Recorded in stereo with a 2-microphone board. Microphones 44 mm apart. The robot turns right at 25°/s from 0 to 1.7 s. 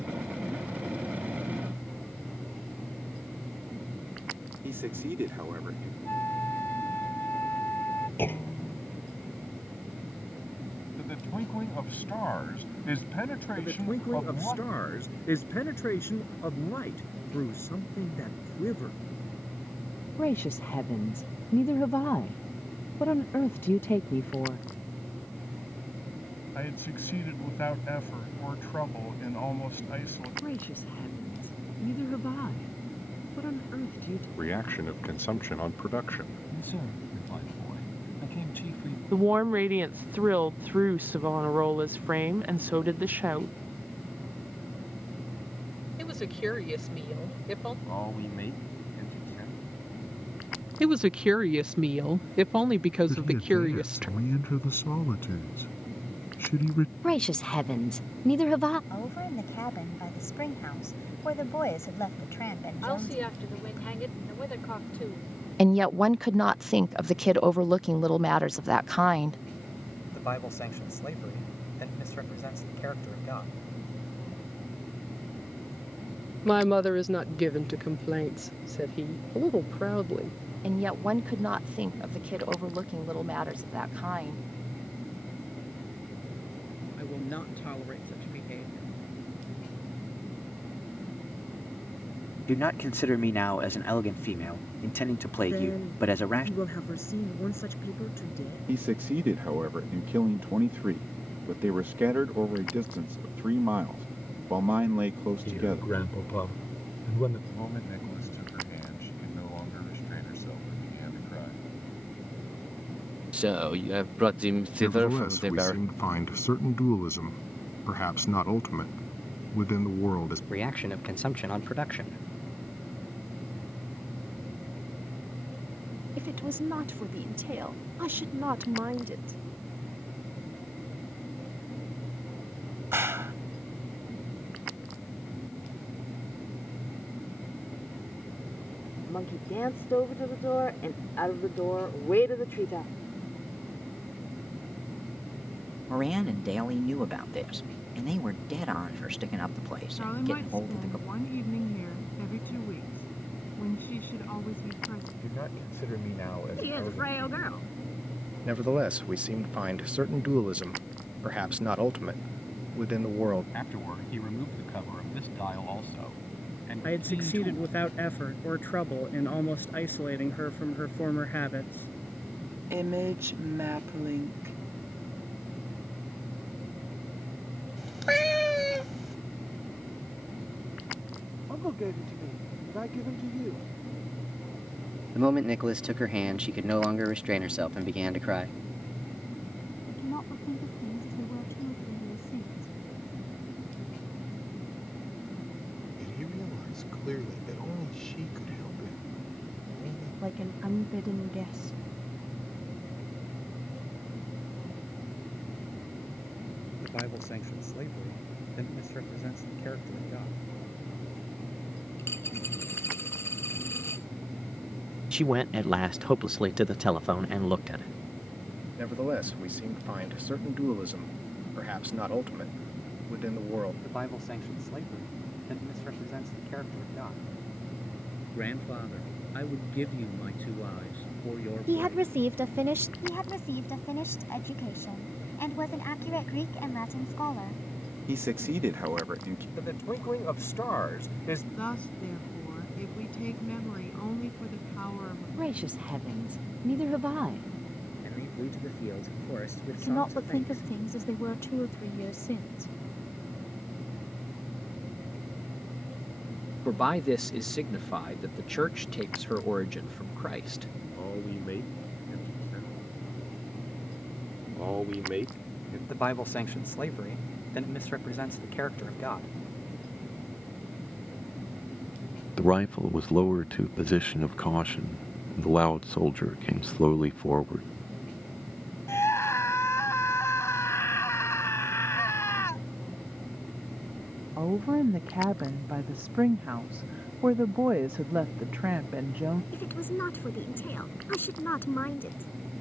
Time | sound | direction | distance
4.6 | a man speaking | 55° right (ahead or behind) | ?
6.0 | a flute | 50° left (ahead or behind) | ?
8.2 | a clunk | 50° left (ahead or behind) | ?
11.0 | a man speaking | 40° left (ahead or behind) | ?
13.6 | a man speaking | 65° left (ahead or behind) | ?
20.2 | a woman speaking | 55° left (ahead or behind) | ?
26.6 | a man speaking | 55° left (ahead or behind) | ?
30.4 | a woman speaking | 45° left (ahead or behind) | ?
34.4 | a man speaking | 55° left (ahead or behind) | ?
36.5 | a man speaking | 45° left (ahead or behind) | ?
39.1 | a woman speaking | 40° right (ahead or behind) | ?
46.0 | a woman speaking | 5° left (ahead or behind) | ?
47.9 | a man speaking | 55° left (ahead or behind) | ?
50.8 | a woman speaking | 20° right (ahead or behind) | ?
53.1 | a man speaking | 55° left (ahead or behind) | ?
57.0 | a woman speaking | 20° left (ahead or behind) | ?
58.9 | a woman speaking | 80° left | ?
62.8 | a woman speaking | 30° left (ahead or behind) | ?
65.6 | a woman speaking | 10° right (ahead or behind) | ?
70.1 | a man speaking | 75° left (ahead or behind) | ?
76.5 | a woman speaking | centre (ahead or behind) | ?
80.6 | a woman speaking | 30° right (ahead or behind) | ?
87.0 | a woman speaking | 35° left (ahead or behind) | ?
92.5 | a man speaking | 60° left (ahead or behind) | ?
95.5 | a woman speaking | 70° left (ahead or behind) | ?
98.7 | a man speaking | 50° right (ahead or behind) | ?
105.5 | a man speaking | 50° left (ahead or behind) | ?
107.5 | a man speaking | 85° left | ?
113.3 | a man speaking | 25° right (ahead or behind) | ?
114.8 | a man speaking | 75° left (ahead or behind) | ?
120.5 | a man speaking | 30° left (ahead or behind) | ?
126.2 | a woman speaking | 50° right (ahead or behind) | ?
132.9 | a gunshot | 70° right (ahead or behind) | ?
139.1 | a woman speaking | 55° left (ahead or behind) | ?
145.9 | a man speaking | 10° right (ahead or behind) | ?
150.0 | a woman speaking | 45° left (ahead or behind) | ?
155.2 | a man speaking | 75° left (ahead or behind) | ?
156.6 | a woman speaking | 60° left (ahead or behind) | ?
158.4 | a man speaking | 25° right (ahead or behind) | ?
163.5 | a man speaking | 40° left (ahead or behind) | ?
166.8 | a man speaking | 50° left (ahead or behind) | ?
172.7 | a woman speaking | 70° right (ahead or behind) | ?
177.8 | a cat meowing | centre (ahead or behind) | ?
181.5 | a man speaking | 15° right (ahead or behind) | ?
185.2 | a man speaking | 25° right (ahead or behind) | ?
189.9 | a woman speaking | 75° left (ahead or behind) | ?
196.0 | a man speaking | 10° left (ahead or behind) | ?
200.2 | a woman speaking | 20° right (ahead or behind) | ?
206.8 | a man speaking | 85° left | ?
212.0 | a dropped coin | 70° left (ahead or behind) | ?
215.1 | a man speaking | 15° right (ahead or behind) | ?
218.8 | a man speaking | 35° right (ahead or behind) | ?
223.8 | a man speaking | 10° left (ahead or behind) | ?
228.3 | a man speaking | 40° left (ahead or behind) | ?
231.7 | a woman speaking | 60° right (ahead or behind) | ?
233.0 | a woman speaking | 65° left (ahead or behind) | ?
238.1 | a man speaking | 65° right (ahead or behind) | ?
239.6 | a man speaking | 70° left (ahead or behind) | ?
241.5 | a woman speaking | 30° left (ahead or behind) | ?
245.4 | a woman speaking | 30° right (ahead or behind) | ?
248.0 | a man speaking | 70° left (ahead or behind) | ?
249.7 | a woman speaking | 70° left (ahead or behind) | ?
256.6 | a man speaking | 10° left (ahead or behind) | ?
260.9 | a man speaking | 55° left (ahead or behind) | ?
264.6 | a man speaking | 25° right (ahead or behind) | ?
265.9 | a man speaking | 45° left (ahead or behind) | ?
272.4 | a man speaking | 30° left (ahead or behind) | ?
278.9 | a scream | 80° left | ?
284.4 | a woman speaking | 45° right (ahead or behind) | ?
289.5 | a woman speaking | 50° left (ahead or behind) | ?